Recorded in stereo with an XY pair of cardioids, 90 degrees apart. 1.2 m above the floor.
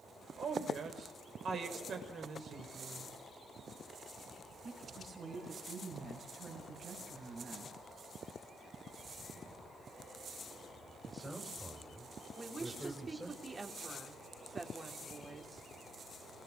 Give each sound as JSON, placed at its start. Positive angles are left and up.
{"t": 0.4, "sound": "a woman speaking", "azimuth_deg": -65, "distance_m": 5.5}
{"t": 4.6, "sound": "a woman speaking", "azimuth_deg": -55, "distance_m": 7.0}
{"t": 11.1, "sound": "a man speaking", "azimuth_deg": -10, "distance_m": 4.5}
{"t": 12.4, "sound": "a woman speaking", "azimuth_deg": -35, "distance_m": 4.0}